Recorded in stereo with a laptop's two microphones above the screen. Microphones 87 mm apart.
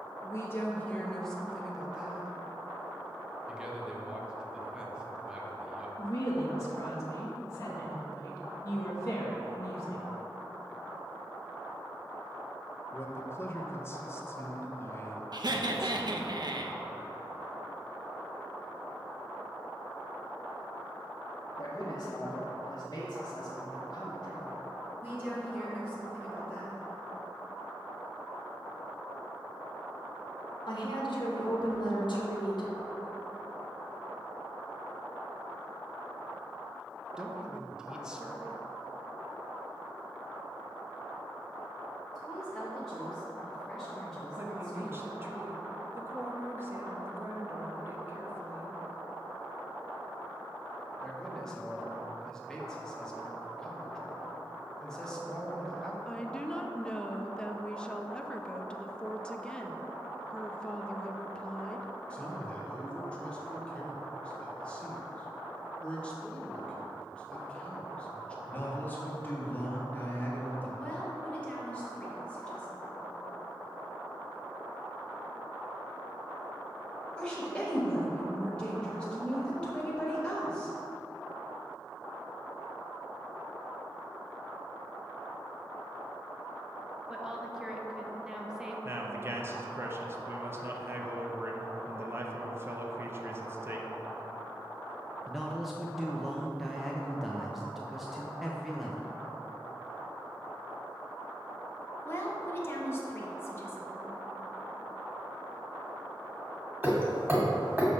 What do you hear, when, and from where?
0.2 s a woman speaking: 35° left (ahead or behind), 0.7 m; by 2.3 s 10° right (ahead or behind), 1.5 m
3.5 s a man speaking: 10° right (ahead or behind), 1.1 m
6.0 s a woman speaking: 35° left (ahead or behind), 1.3 m
12.9 s a man speaking: 30° left (ahead or behind), 0.6 m
15.3 s laughter: 55° right (ahead or behind), 0.6 m
21.6 s a man speaking: 45° left (ahead or behind), 1.0 m
24.9 s a woman speaking: 25° right (ahead or behind), 1.7 m
30.7 s a woman speaking: 60° left (ahead or behind), 1.2 m
37.2 s a man speaking: 10° right (ahead or behind), 0.7 m
42.1 s a woman speaking: 5° right (ahead or behind), 1.2 m
44.4 s a woman speaking: 25° right (ahead or behind), 1.1 m
51.0 s a man speaking: 5° left (ahead or behind), 1.3 m
56.1 s a woman speaking: 10° left (ahead or behind), 0.6 m
62.1 s a man speaking: 10° left (ahead or behind), 1.2 m
68.5 s a man speaking: 20° left (ahead or behind), 1.7 m
70.8 s a woman speaking: 15° left (ahead or behind), 1.2 m
77.2 s a woman speaking: 10° left (ahead or behind), 1.1 m
87.1 s a woman speaking: 5° right (ahead or behind), 0.6 m
88.8 s a man speaking: 30° right (ahead or behind), 0.6 m
95.3 s a man speaking: centre (ahead or behind), 0.6 m
102.0 s a woman speaking: 25° left (ahead or behind), 1.1 m
106.8 s hammering: 25° right (ahead or behind), 1.0 m